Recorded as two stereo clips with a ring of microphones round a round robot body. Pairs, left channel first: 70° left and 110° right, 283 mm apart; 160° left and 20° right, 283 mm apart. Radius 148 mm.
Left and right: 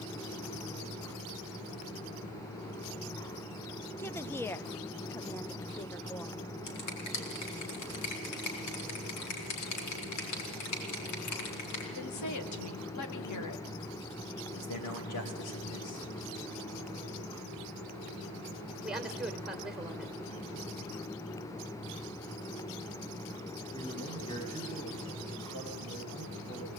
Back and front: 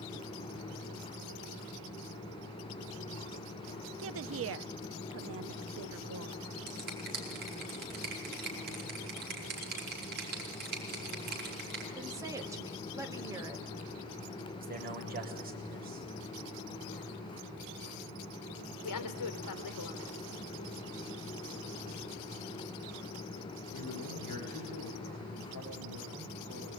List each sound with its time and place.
4.0 s a woman speaking: 10° right, 0.7 m
6.7 s a finger snap: 35° left, 4.5 m
11.9 s a woman speaking: 55° left, 2 m
14.6 s a man speaking: 35° left, 3.5 m
18.8 s a woman speaking: 160° left, 2 m
23.7 s a man speaking: 140° left, 3.5 m